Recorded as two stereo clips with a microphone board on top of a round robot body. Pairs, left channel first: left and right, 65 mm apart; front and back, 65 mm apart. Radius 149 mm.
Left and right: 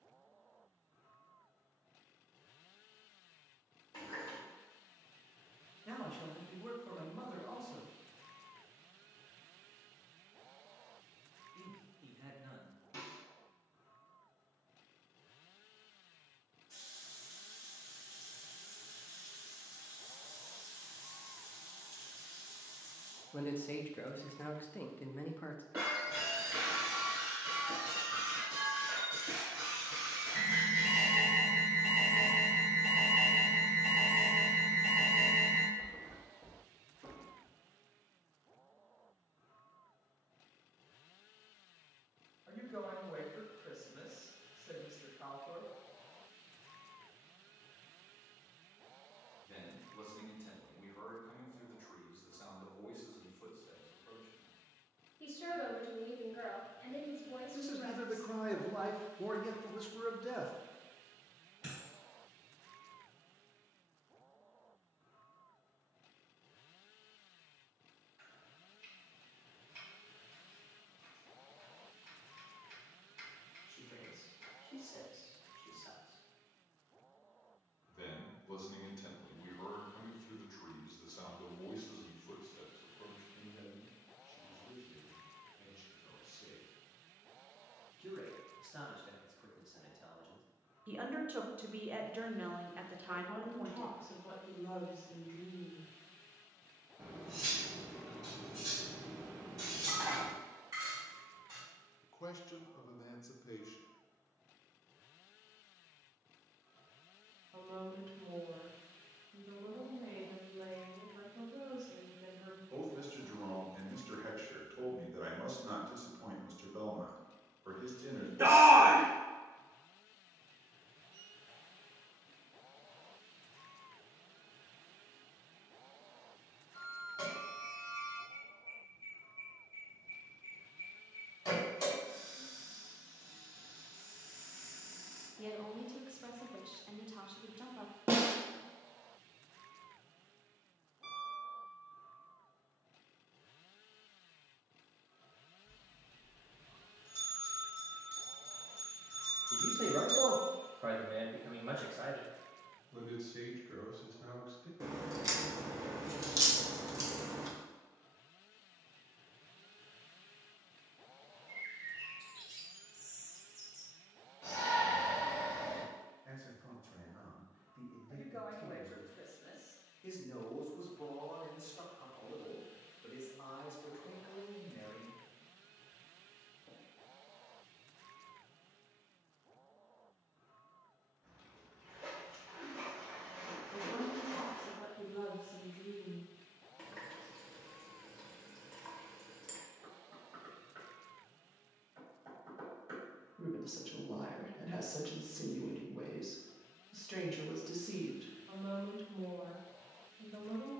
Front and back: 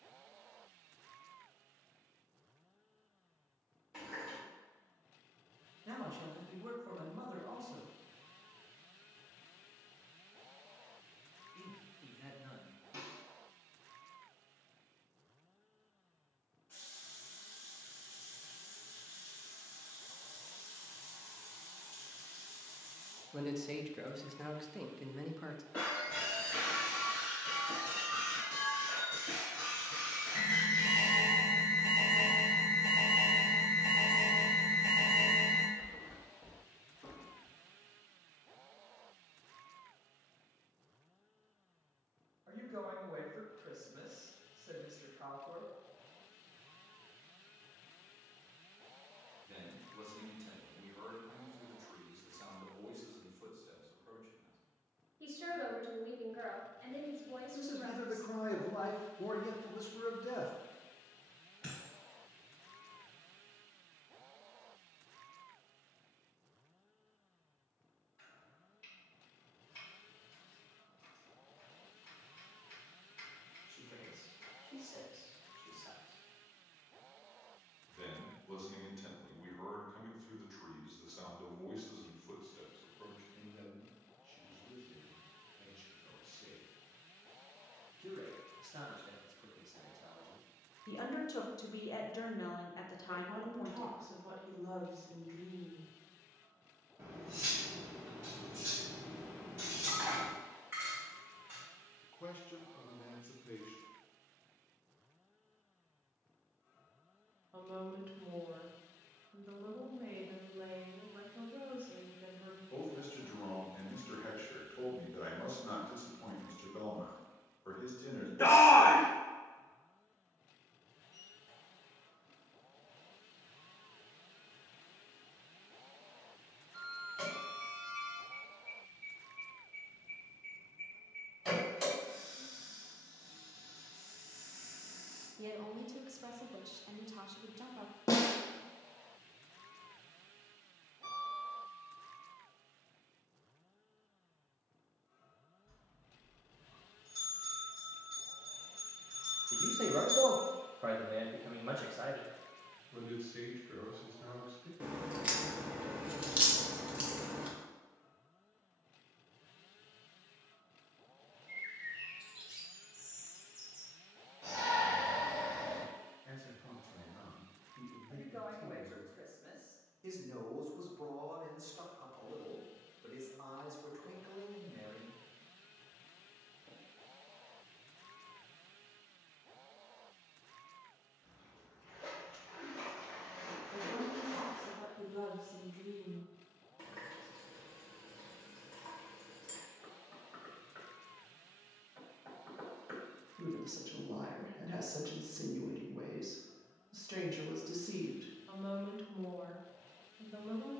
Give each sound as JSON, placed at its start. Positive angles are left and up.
{"t": 3.9, "sound": "a running tap", "azimuth_deg": 100, "distance_m": 1.1}
{"t": 5.8, "sound": "a man speaking", "azimuth_deg": 180, "distance_m": 1.0}
{"t": 11.6, "sound": "a man speaking", "azimuth_deg": -85, "distance_m": 0.7}
{"t": 12.9, "sound": "a snare drum", "azimuth_deg": 130, "distance_m": 0.7}
{"t": 16.7, "sound": "a running tap", "azimuth_deg": 70, "distance_m": 1.1}
{"t": 23.3, "sound": "a man speaking", "azimuth_deg": 100, "distance_m": 0.5}
{"t": 25.7, "sound": "breaking glass", "azimuth_deg": -60, "distance_m": 1.3}
{"t": 30.3, "sound": "an alarm", "azimuth_deg": 165, "distance_m": 0.9}
{"t": 35.8, "sound": "a thud", "azimuth_deg": -125, "distance_m": 0.7}
{"t": 42.5, "sound": "a woman speaking", "azimuth_deg": 180, "distance_m": 1.0}
{"t": 49.4, "sound": "a man speaking", "azimuth_deg": 145, "distance_m": 1.5}
{"t": 55.2, "sound": "a woman speaking", "azimuth_deg": 135, "distance_m": 1.2}
{"t": 57.5, "sound": "a man speaking", "azimuth_deg": 0, "distance_m": 0.5}
{"t": 61.6, "sound": "a dropped coin", "azimuth_deg": -75, "distance_m": 1.2}
{"t": 68.2, "sound": "chopping", "azimuth_deg": -50, "distance_m": 1.0}
{"t": 73.7, "sound": "a man speaking", "azimuth_deg": 130, "distance_m": 1.5}
{"t": 77.9, "sound": "a man speaking", "azimuth_deg": 90, "distance_m": 1.1}
{"t": 83.3, "sound": "a man speaking", "azimuth_deg": 85, "distance_m": 1.5}
{"t": 88.0, "sound": "a man speaking", "azimuth_deg": -170, "distance_m": 1.0}
{"t": 90.9, "sound": "a woman speaking", "azimuth_deg": -25, "distance_m": 0.6}
{"t": 93.1, "sound": "a woman speaking", "azimuth_deg": 145, "distance_m": 1.5}
{"t": 97.0, "sound": "cutlery clinking", "azimuth_deg": -130, "distance_m": 0.7}
{"t": 99.9, "sound": "dishes clattering", "azimuth_deg": -120, "distance_m": 1.0}
{"t": 102.0, "sound": "a man speaking", "azimuth_deg": 60, "distance_m": 0.5}
{"t": 107.5, "sound": "a woman speaking", "azimuth_deg": -115, "distance_m": 0.7}
{"t": 112.7, "sound": "a man speaking", "azimuth_deg": -55, "distance_m": 1.1}
{"t": 118.4, "sound": "a shout", "azimuth_deg": -45, "distance_m": 0.8}
{"t": 121.0, "sound": "a sliding door", "azimuth_deg": 155, "distance_m": 0.9}
{"t": 127.2, "sound": "an alarm", "azimuth_deg": 95, "distance_m": 1.9}
{"t": 132.0, "sound": "a cupboard door", "azimuth_deg": 165, "distance_m": 1.1}
{"t": 135.4, "sound": "a woman speaking", "azimuth_deg": -165, "distance_m": 0.6}
{"t": 138.1, "sound": "a snare drum", "azimuth_deg": -35, "distance_m": 0.6}
{"t": 141.0, "sound": "a piano", "azimuth_deg": -175, "distance_m": 0.5}
{"t": 145.7, "sound": "a bell", "azimuth_deg": 35, "distance_m": 0.6}
{"t": 149.5, "sound": "a man speaking", "azimuth_deg": -135, "distance_m": 0.6}
{"t": 152.9, "sound": "a man speaking", "azimuth_deg": -120, "distance_m": 1.0}
{"t": 154.8, "sound": "a crack", "azimuth_deg": -115, "distance_m": 0.8}
{"t": 161.5, "sound": "a bird", "azimuth_deg": -110, "distance_m": 1.1}
{"t": 164.4, "sound": "a shout", "azimuth_deg": 140, "distance_m": 1.5}
{"t": 166.2, "sound": "a man speaking", "azimuth_deg": -30, "distance_m": 0.8}
{"t": 168.1, "sound": "a woman speaking", "azimuth_deg": 120, "distance_m": 1.6}
{"t": 170.0, "sound": "a man speaking", "azimuth_deg": 145, "distance_m": 1.0}
{"t": 176.7, "sound": "tapping", "azimuth_deg": 75, "distance_m": 0.7}
{"t": 181.2, "sound": "a splash", "azimuth_deg": -35, "distance_m": 0.7}
{"t": 183.7, "sound": "a woman speaking", "azimuth_deg": 155, "distance_m": 0.6}
{"t": 186.8, "sound": "a running tap", "azimuth_deg": 10, "distance_m": 0.5}
{"t": 189.8, "sound": "knocking", "azimuth_deg": -130, "distance_m": 1.0}
{"t": 193.4, "sound": "a woman speaking", "azimuth_deg": 175, "distance_m": 1.0}
{"t": 198.5, "sound": "a woman speaking", "azimuth_deg": -105, "distance_m": 0.9}